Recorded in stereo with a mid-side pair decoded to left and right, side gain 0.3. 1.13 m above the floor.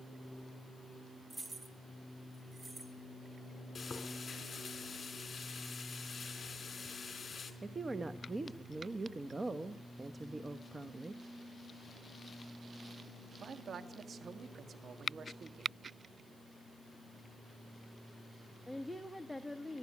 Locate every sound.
1.3 s keys jangling: 35° right, 0.9 m; by 2.9 s 30° right, 2.5 m
3.8 s frying: 50° left, 3.5 m
7.6 s a woman speaking: 35° right, 1.1 m
13.3 s a man speaking: 65° right, 1.6 m
18.7 s a woman speaking: straight ahead, 1.2 m